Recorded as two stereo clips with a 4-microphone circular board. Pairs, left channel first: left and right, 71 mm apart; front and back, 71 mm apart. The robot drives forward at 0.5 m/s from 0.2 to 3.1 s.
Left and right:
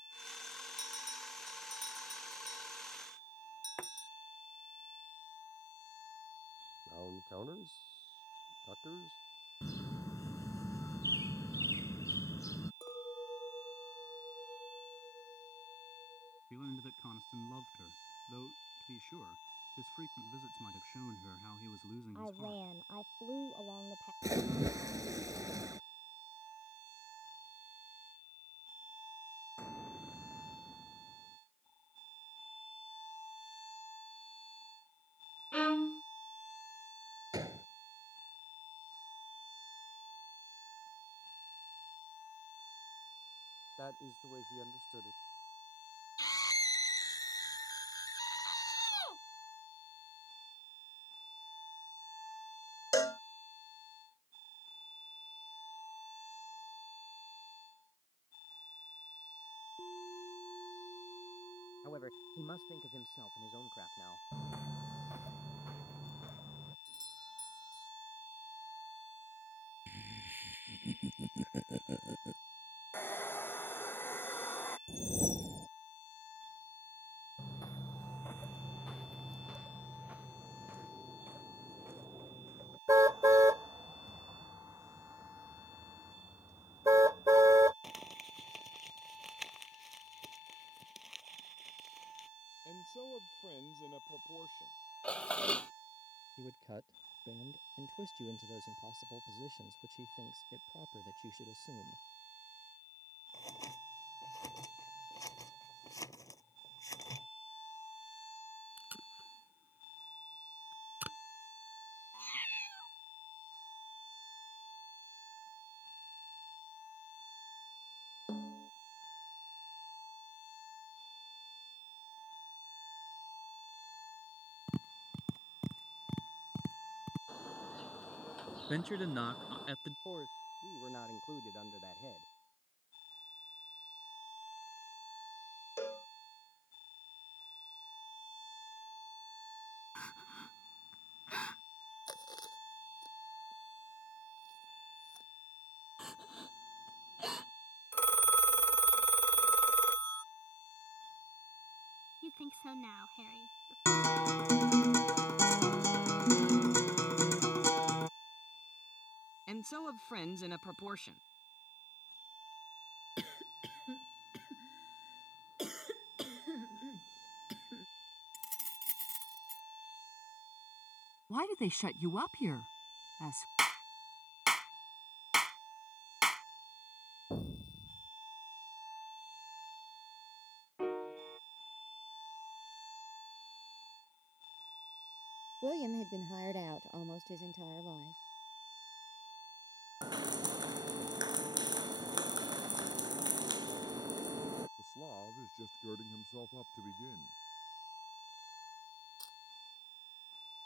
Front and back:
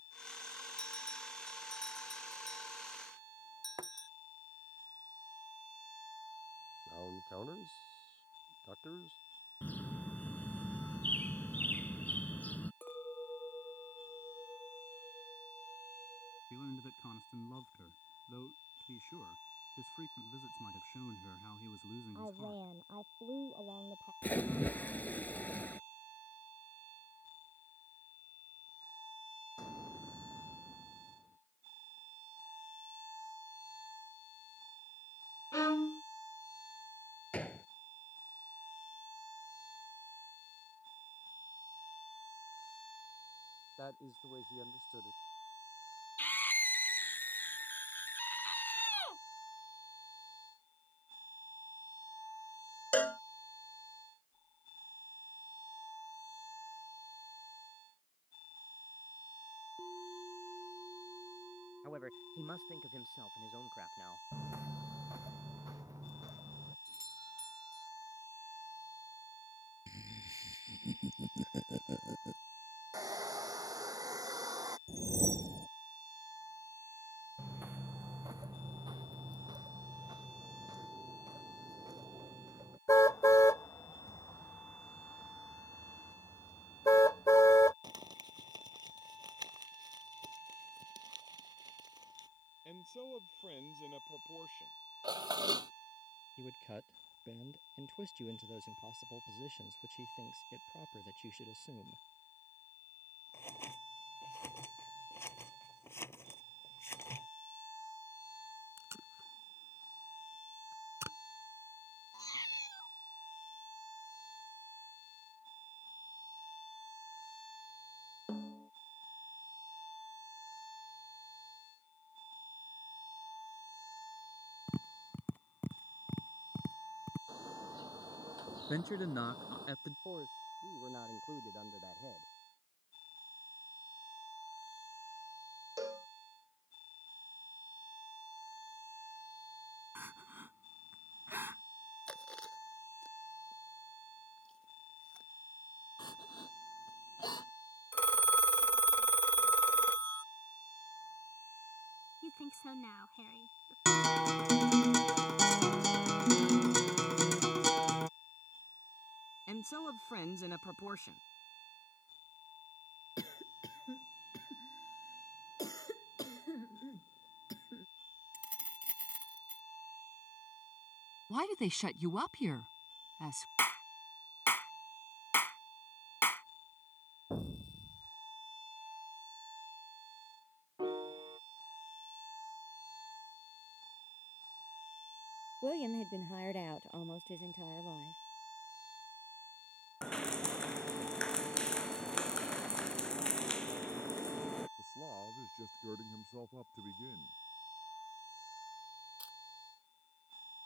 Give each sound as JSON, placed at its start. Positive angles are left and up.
{"t": 0.8, "sound": "a bell", "azimuth_deg": -75}
{"t": 3.8, "sound": "boiling", "azimuth_deg": 160}
{"t": 6.9, "sound": "a man speaking", "azimuth_deg": -75}
{"t": 9.6, "sound": "a bird", "azimuth_deg": 60}
{"t": 12.8, "sound": "a clink", "azimuth_deg": 60}
{"t": 16.5, "sound": "a man speaking", "azimuth_deg": 20}
{"t": 22.1, "sound": "a woman speaking", "azimuth_deg": -170}
{"t": 24.2, "sound": "a splash", "azimuth_deg": -65}
{"t": 29.6, "sound": "an explosion", "azimuth_deg": 25}
{"t": 35.5, "sound": "a violin", "azimuth_deg": 20}
{"t": 37.3, "sound": "a gunshot", "azimuth_deg": -70}
{"t": 43.8, "sound": "a man speaking", "azimuth_deg": 40}
{"t": 46.2, "sound": "a scream", "azimuth_deg": 65}
{"t": 52.9, "sound": "a cowbell", "azimuth_deg": 65}
{"t": 59.8, "sound": "a bell", "azimuth_deg": 100}
{"t": 61.8, "sound": "a man speaking", "azimuth_deg": 90}
{"t": 64.3, "sound": "footsteps", "azimuth_deg": -140}
{"t": 66.8, "sound": "a doorbell", "azimuth_deg": -80}
{"t": 69.9, "sound": "laughter", "azimuth_deg": -150}
{"t": 72.9, "sound": "a hair dryer", "azimuth_deg": 150}
{"t": 74.9, "sound": "a whoosh", "azimuth_deg": 135}
{"t": 77.4, "sound": "footsteps", "azimuth_deg": 105}
{"t": 82.9, "sound": "a car horn", "azimuth_deg": -45}
{"t": 87.8, "sound": "crumpling", "azimuth_deg": -175}
{"t": 92.7, "sound": "a man speaking", "azimuth_deg": 85}
{"t": 95.0, "sound": "dishes clattering", "azimuth_deg": 165}
{"t": 96.4, "sound": "a man speaking", "azimuth_deg": -100}
{"t": 103.3, "sound": "scissors", "azimuth_deg": 55}
{"t": 108.8, "sound": "tape being pulled", "azimuth_deg": -145}
{"t": 112.1, "sound": "a cat meowing", "azimuth_deg": 30}
{"t": 118.3, "sound": "a snare drum", "azimuth_deg": 70}
{"t": 124.7, "sound": "tapping", "azimuth_deg": -10}
{"t": 127.3, "sound": "a bird", "azimuth_deg": 170}
{"t": 128.7, "sound": "a man speaking", "azimuth_deg": 5}
{"t": 130.1, "sound": "a man speaking", "azimuth_deg": 160}
{"t": 135.8, "sound": "a cowbell", "azimuth_deg": 145}
{"t": 139.9, "sound": "crying", "azimuth_deg": 150}
{"t": 142.1, "sound": "chewing", "azimuth_deg": 80}
{"t": 146.0, "sound": "crying", "azimuth_deg": -5}
{"t": 147.9, "sound": "a phone ringing", "azimuth_deg": 50}
{"t": 152.2, "sound": "a woman speaking", "azimuth_deg": -30}
{"t": 153.8, "sound": "a guitar", "azimuth_deg": 95}
{"t": 159.5, "sound": "a man speaking", "azimuth_deg": 10}
{"t": 163.2, "sound": "a cough", "azimuth_deg": -10}
{"t": 168.3, "sound": "keys jangling", "azimuth_deg": 180}
{"t": 171.3, "sound": "a woman speaking", "azimuth_deg": 85}
{"t": 173.6, "sound": "a clap", "azimuth_deg": -15}
{"t": 177.3, "sound": "an explosion", "azimuth_deg": 85}
{"t": 180.8, "sound": "a piano", "azimuth_deg": 175}
{"t": 185.6, "sound": "a woman speaking", "azimuth_deg": -60}
{"t": 190.0, "sound": "dripping", "azimuth_deg": -80}
{"t": 194.8, "sound": "a man speaking", "azimuth_deg": 130}
{"t": 199.2, "sound": "a camera shutter", "azimuth_deg": 105}